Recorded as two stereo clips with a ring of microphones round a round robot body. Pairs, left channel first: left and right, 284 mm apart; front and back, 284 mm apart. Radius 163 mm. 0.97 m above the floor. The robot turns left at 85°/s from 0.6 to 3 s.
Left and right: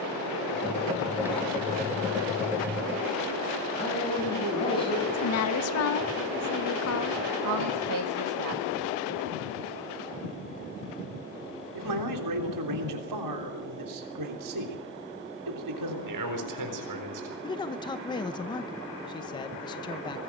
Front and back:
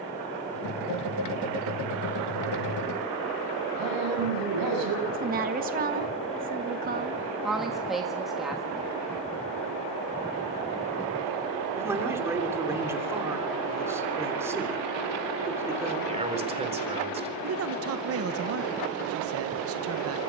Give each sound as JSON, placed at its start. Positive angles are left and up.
{"t": 3.8, "sound": "a man speaking", "azimuth_deg": 165, "distance_m": 8.5}
{"t": 5.1, "sound": "a woman speaking", "azimuth_deg": 120, "distance_m": 1.6}
{"t": 7.4, "sound": "a woman speaking", "azimuth_deg": -90, "distance_m": 1.5}
{"t": 11.8, "sound": "a man speaking", "azimuth_deg": -100, "distance_m": 3.0}
{"t": 16.1, "sound": "a man speaking", "azimuth_deg": -110, "distance_m": 4.5}
{"t": 17.4, "sound": "a man speaking", "azimuth_deg": 160, "distance_m": 0.9}